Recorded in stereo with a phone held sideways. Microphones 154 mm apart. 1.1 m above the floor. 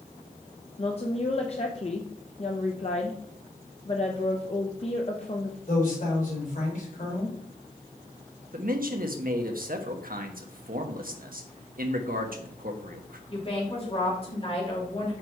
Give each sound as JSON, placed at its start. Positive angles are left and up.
{"t": 0.8, "sound": "a woman speaking", "side_deg": 40, "distance_m": 0.8}
{"t": 5.7, "sound": "a man speaking", "side_deg": 60, "distance_m": 4.0}
{"t": 8.5, "sound": "a man speaking", "side_deg": -65, "distance_m": 1.0}
{"t": 13.3, "sound": "a woman speaking", "side_deg": 35, "distance_m": 3.0}